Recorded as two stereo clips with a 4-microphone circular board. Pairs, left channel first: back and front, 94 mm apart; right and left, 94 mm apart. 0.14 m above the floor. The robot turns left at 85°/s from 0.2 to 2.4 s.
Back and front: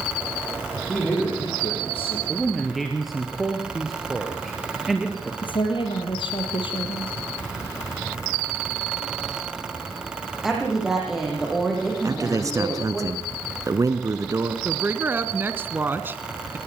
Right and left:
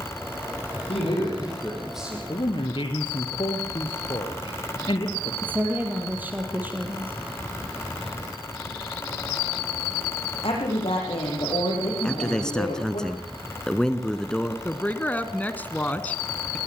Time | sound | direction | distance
0.9 | a man speaking | 90° right | 7 m
2.3 | a man speaking | 80° right | 2.5 m
5.4 | a woman speaking | 160° left | 3.5 m
10.4 | a woman speaking | 85° right | 8 m
12.1 | a man speaking | 10° right | 1.2 m
14.7 | a woman speaking | 35° right | 1.2 m